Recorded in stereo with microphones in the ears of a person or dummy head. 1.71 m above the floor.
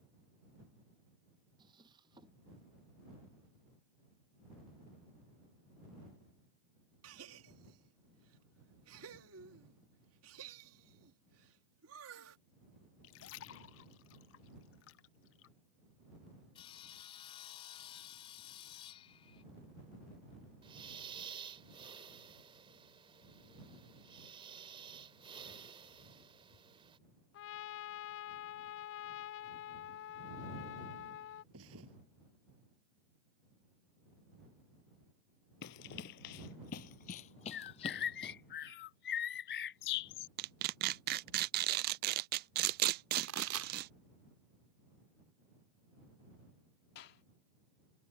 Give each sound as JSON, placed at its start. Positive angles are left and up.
{"t": 1.6, "sound": "a drawer", "side_deg": -25}
{"t": 7.0, "sound": "a gasp", "side_deg": -85}
{"t": 13.0, "sound": "a splash", "side_deg": 75}
{"t": 16.6, "sound": "sawing", "side_deg": 30}
{"t": 20.6, "sound": "breathing", "side_deg": -30}
{"t": 27.3, "sound": "a trumpet", "side_deg": 65}
{"t": 31.5, "sound": "a thud", "side_deg": -75}
{"t": 35.6, "sound": "running footsteps", "side_deg": 50}
{"t": 37.5, "sound": "a bird", "side_deg": 60}
{"t": 40.4, "sound": "tearing paper", "side_deg": -55}
{"t": 43.2, "sound": "a pop", "side_deg": -90}
{"t": 47.0, "sound": "a clap", "side_deg": 65}